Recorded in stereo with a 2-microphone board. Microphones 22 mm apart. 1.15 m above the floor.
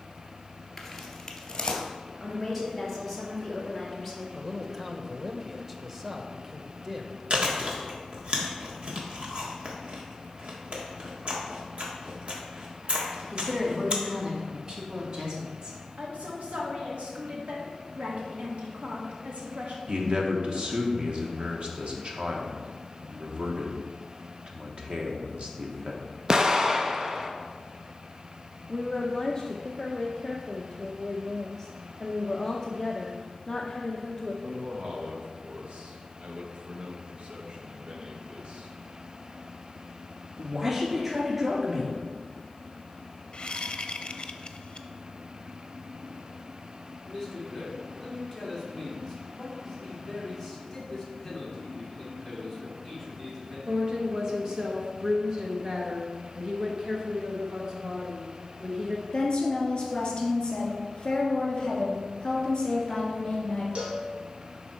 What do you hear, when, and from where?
0.8 s footsteps: 5° left (ahead or behind), 1.5 m; by 1.8 s 35° left (ahead or behind), 1.6 m
2.2 s a woman speaking: centre (ahead or behind), 2.5 m
4.3 s a man speaking: 20° right (ahead or behind), 0.9 m
7.3 s chewing: 55° right (ahead or behind), 1.5 m
13.2 s a woman speaking: 30° right (ahead or behind), 2 m
16.0 s a woman speaking: 75° right (ahead or behind), 1.2 m
19.9 s a man speaking: 55° right (ahead or behind), 1.4 m
26.3 s an explosion: 25° right (ahead or behind), 0.6 m
28.7 s a woman speaking: 25° left (ahead or behind), 0.6 m
34.4 s a man speaking: 55° right (ahead or behind), 1.3 m
40.4 s a man speaking: 20° right (ahead or behind), 2.5 m
43.3 s a whoosh: 45° left (ahead or behind), 0.5 m
47.0 s a man speaking: 5° right (ahead or behind), 3 m
53.7 s a woman speaking: 30° right (ahead or behind), 1.6 m
59.1 s a woman speaking: 45° left (ahead or behind), 2 m
63.8 s a cowbell: 55° right (ahead or behind), 1.6 m